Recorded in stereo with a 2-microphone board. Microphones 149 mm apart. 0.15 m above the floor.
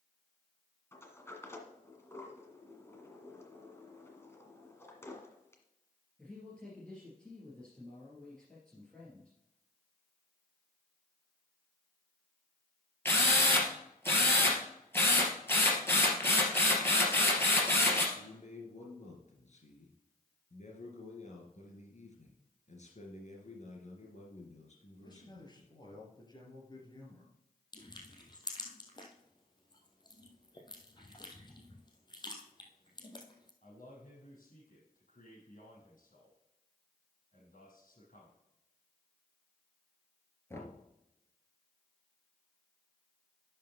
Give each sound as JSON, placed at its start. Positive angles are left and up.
{"t": 0.9, "sound": "a sliding door", "side_deg": 15, "distance_m": 1.6}
{"t": 6.2, "sound": "a man speaking", "side_deg": 5, "distance_m": 3.0}
{"t": 13.1, "sound": "a drill", "side_deg": 15, "distance_m": 2.5}
{"t": 18.1, "sound": "a man speaking", "side_deg": 50, "distance_m": 3.0}
{"t": 25.0, "sound": "a man speaking", "side_deg": 30, "distance_m": 3.0}
{"t": 27.7, "sound": "crushing", "side_deg": 30, "distance_m": 2.0}
{"t": 33.6, "sound": "a man speaking", "side_deg": 65, "distance_m": 5.0}
{"t": 40.5, "sound": "knocking", "side_deg": 20, "distance_m": 1.8}